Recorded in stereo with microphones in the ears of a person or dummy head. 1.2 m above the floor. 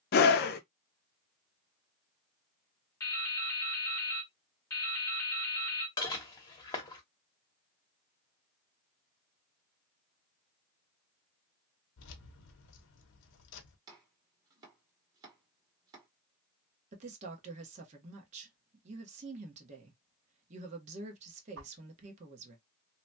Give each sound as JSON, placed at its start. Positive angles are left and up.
{"t": 0.1, "sound": "a scream", "side_deg": 45, "distance_m": 0.6}
{"t": 3.0, "sound": "dripping", "side_deg": 20, "distance_m": 1.0}
{"t": 6.0, "sound": "dishes clattering", "side_deg": 20, "distance_m": 0.8}
{"t": 12.0, "sound": "keys jangling", "side_deg": 70, "distance_m": 0.8}
{"t": 13.9, "sound": "chopping", "side_deg": -30, "distance_m": 1.2}
{"t": 16.9, "sound": "a woman speaking", "side_deg": -45, "distance_m": 1.2}
{"t": 21.6, "sound": "a whoosh", "side_deg": -60, "distance_m": 1.0}